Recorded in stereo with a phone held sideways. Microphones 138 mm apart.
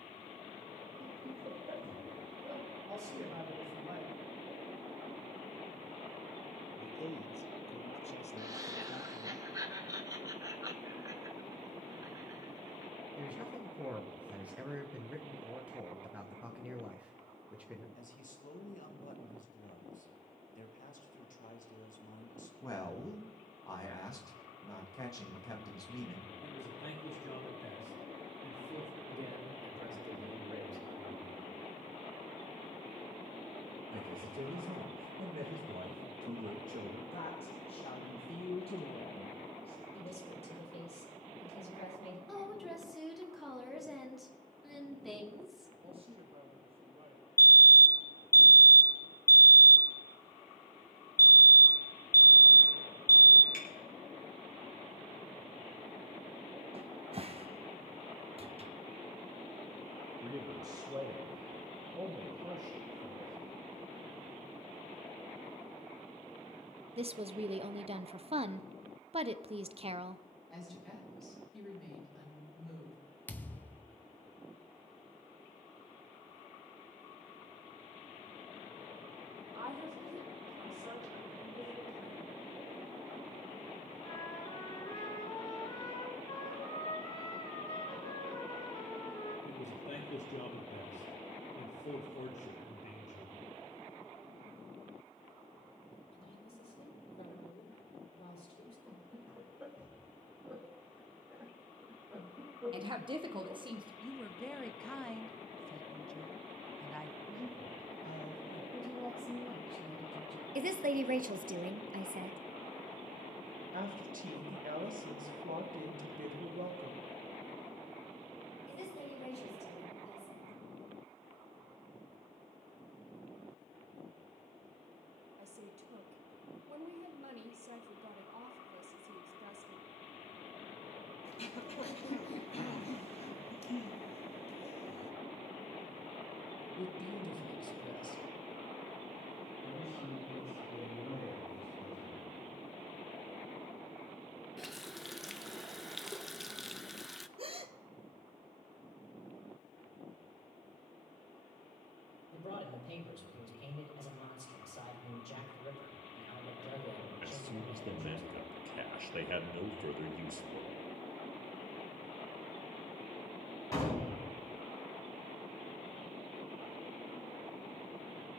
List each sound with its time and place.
1.0 s laughter: 45° right (ahead or behind), 3 m; by 2.6 s 30° right (ahead or behind), 2.5 m
2.9 s a man speaking: 25° right (ahead or behind), 6 m
6.8 s a man speaking: 50° left (ahead or behind), 0.9 m
8.4 s laughter: 25° right (ahead or behind), 1.0 m
13.2 s a man speaking: 10° right (ahead or behind), 0.9 m
17.9 s a man speaking: 70° left (ahead or behind), 1.6 m
22.6 s a man speaking: 25° left (ahead or behind), 2.5 m
26.4 s a man speaking: 20° left (ahead or behind), 3.5 m
29.1 s a man speaking: 60° right (ahead or behind), 3.5 m
33.9 s a man speaking: 80° right, 1.8 m
37.1 s a woman speaking: 40° left (ahead or behind), 1.4 m
39.9 s a woman speaking: 50° left (ahead or behind), 4.5 m
42.3 s a woman speaking: centre (ahead or behind), 3 m
45.8 s a man speaking: 40° right (ahead or behind), 1.9 m
47.4 s a fire alarm: 20° left (ahead or behind), 0.7 m
53.5 s a finger snap: 90° left, 3.5 m
56.7 s a cupboard door: 45° right (ahead or behind), 0.8 m
60.2 s a man speaking: 25° right (ahead or behind), 1.4 m
67.0 s a woman speaking: 45° right (ahead or behind), 0.6 m
70.5 s a woman speaking: centre (ahead or behind), 5.5 m
73.3 s a thud: 15° left (ahead or behind), 0.7 m
79.5 s a woman speaking: 25° right (ahead or behind), 3.5 m
84.0 s a trumpet: 30° left (ahead or behind), 4 m
89.5 s a man speaking: 60° left (ahead or behind), 1.4 m
96.1 s a woman speaking: 55° left (ahead or behind), 5.5 m
98.9 s laughter: 10° right (ahead or behind), 2.5 m
102.7 s a woman speaking: 35° right (ahead or behind), 1.2 m
104.0 s a woman speaking: 5° left (ahead or behind), 0.8 m
107.3 s a woman speaking: 85° left, 5 m
108.7 s a woman speaking: 10° left (ahead or behind), 1.7 m
110.5 s a woman speaking: 75° right (ahead or behind), 0.7 m
113.7 s a woman speaking: 80° right, 1.7 m
118.7 s a woman speaking: 50° left (ahead or behind), 6 m
125.4 s a woman speaking: 50° right (ahead or behind), 1.5 m
131.2 s throat clearing: 45° left (ahead or behind), 1.1 m
136.7 s a man speaking: 35° left (ahead or behind), 2.0 m
139.6 s a man speaking: 25° left (ahead or behind), 8 m
144.6 s a running tap: centre (ahead or behind), 0.6 m
147.4 s a gasp: 45° right (ahead or behind), 0.6 m
152.3 s a man speaking: 50° left (ahead or behind), 5 m
157.2 s a man speaking: 85° right, 1.0 m
163.7 s a door slam: 25° left (ahead or behind), 8 m